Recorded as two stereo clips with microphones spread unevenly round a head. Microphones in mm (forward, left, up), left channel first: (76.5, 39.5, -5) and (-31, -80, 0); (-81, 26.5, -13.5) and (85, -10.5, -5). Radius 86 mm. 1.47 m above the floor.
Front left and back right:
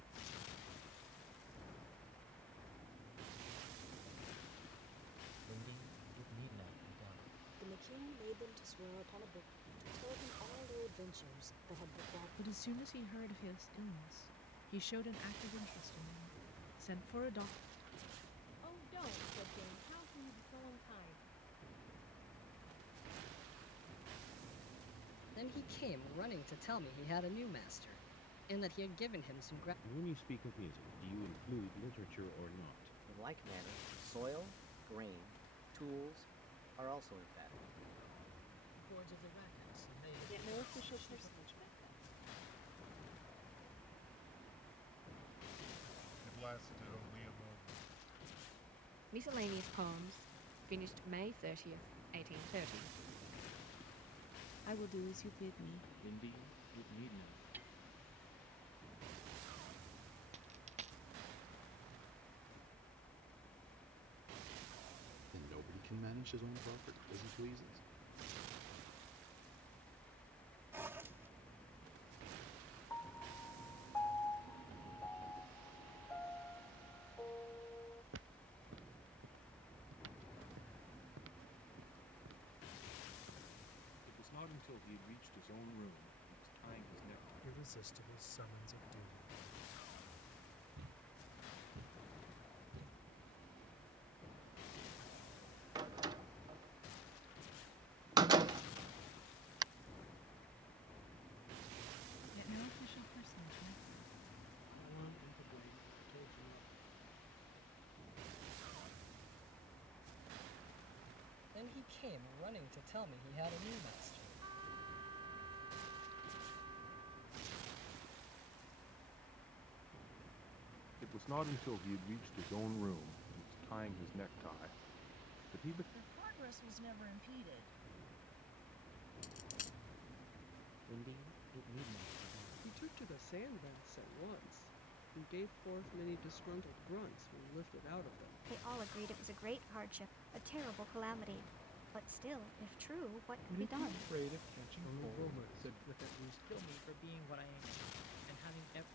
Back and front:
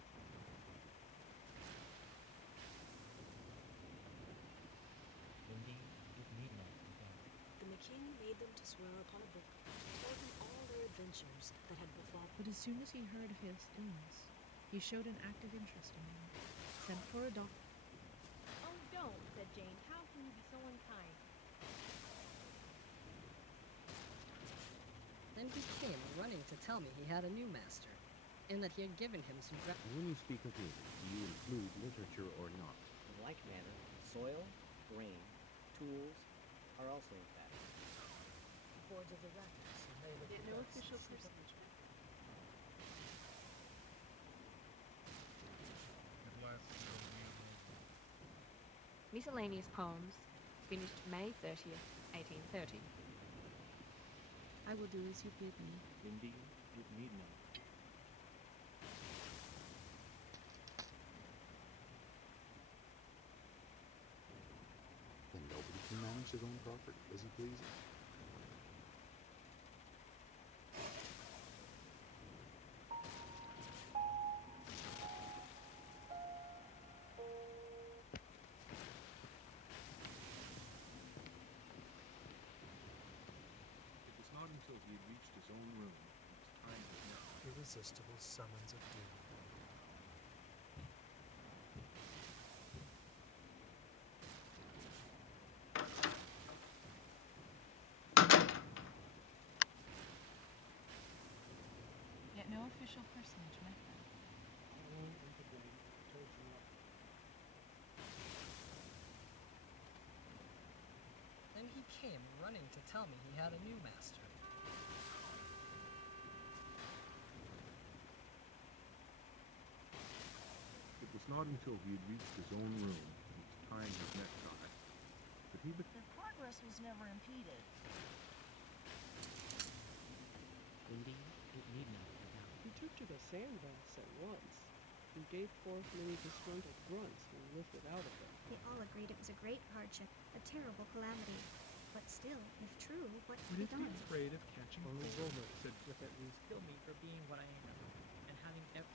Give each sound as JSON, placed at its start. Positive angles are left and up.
{"t": 5.5, "sound": "a man speaking", "azimuth_deg": -70}
{"t": 7.6, "sound": "a woman speaking", "azimuth_deg": 160}
{"t": 12.4, "sound": "a woman speaking", "azimuth_deg": 25}
{"t": 18.6, "sound": "a woman speaking", "azimuth_deg": 110}
{"t": 25.4, "sound": "a man speaking", "azimuth_deg": 20}
{"t": 29.8, "sound": "a man speaking", "azimuth_deg": 95}
{"t": 33.1, "sound": "a man speaking", "azimuth_deg": -65}
{"t": 38.8, "sound": "a man speaking", "azimuth_deg": 60}
{"t": 40.3, "sound": "a woman speaking", "azimuth_deg": 5}
{"t": 46.2, "sound": "a man speaking", "azimuth_deg": -40}
{"t": 49.1, "sound": "a woman speaking", "azimuth_deg": -100}
{"t": 54.7, "sound": "a woman speaking", "azimuth_deg": 15}
{"t": 56.0, "sound": "a man speaking", "azimuth_deg": 40}
{"t": 57.5, "sound": "hammering", "azimuth_deg": -55}
{"t": 60.3, "sound": "a dropped coin", "azimuth_deg": -85}
{"t": 65.3, "sound": "a man speaking", "azimuth_deg": -120}
{"t": 70.7, "sound": "a zipper", "azimuth_deg": -55}
{"t": 72.9, "sound": "a piano", "azimuth_deg": -25}
{"t": 78.1, "sound": "footsteps", "azimuth_deg": -150}
{"t": 84.1, "sound": "a man speaking", "azimuth_deg": 10}
{"t": 87.4, "sound": "a man speaking", "azimuth_deg": 80}
{"t": 90.8, "sound": "a thud", "azimuth_deg": -105}
{"t": 95.8, "sound": "a door slam", "azimuth_deg": 160}
{"t": 102.3, "sound": "a woman speaking", "azimuth_deg": 80}
{"t": 104.7, "sound": "a man speaking", "azimuth_deg": 40}
{"t": 111.5, "sound": "a man speaking", "azimuth_deg": 170}
{"t": 114.4, "sound": "a trumpet", "azimuth_deg": -70}
{"t": 121.0, "sound": "a man speaking", "azimuth_deg": -35}
{"t": 125.9, "sound": "a woman speaking", "azimuth_deg": -100}
{"t": 129.2, "sound": "a dropped coin", "azimuth_deg": 10}
{"t": 130.9, "sound": "a man speaking", "azimuth_deg": 155}
{"t": 132.6, "sound": "a woman speaking", "azimuth_deg": 30}
{"t": 138.5, "sound": "a woman speaking", "azimuth_deg": -50}
{"t": 143.5, "sound": "a man speaking", "azimuth_deg": 165}
{"t": 144.8, "sound": "a man speaking", "azimuth_deg": 65}
{"t": 146.5, "sound": "a man speaking", "azimuth_deg": 20}